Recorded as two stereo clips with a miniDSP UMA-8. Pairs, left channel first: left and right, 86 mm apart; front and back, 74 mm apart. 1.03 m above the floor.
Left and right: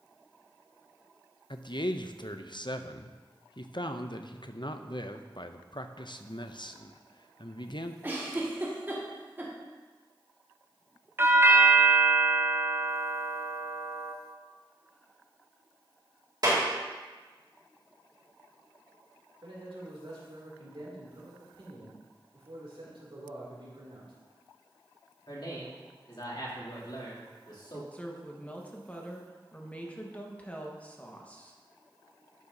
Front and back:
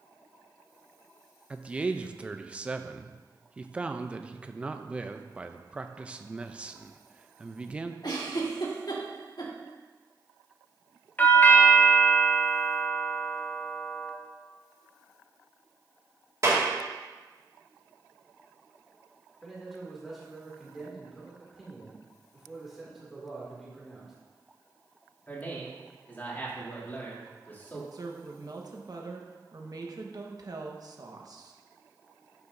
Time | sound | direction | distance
1.5 | a man speaking | 105° left | 0.5 m
8.0 | a giggle | 25° right | 1.8 m
11.2 | a doorbell | 50° right | 0.8 m
16.4 | a clap | 135° right | 2 m
19.4 | a man speaking | 95° right | 2.5 m
25.3 | a man speaking | 65° left | 2.5 m
27.9 | a woman speaking | 160° left | 1.2 m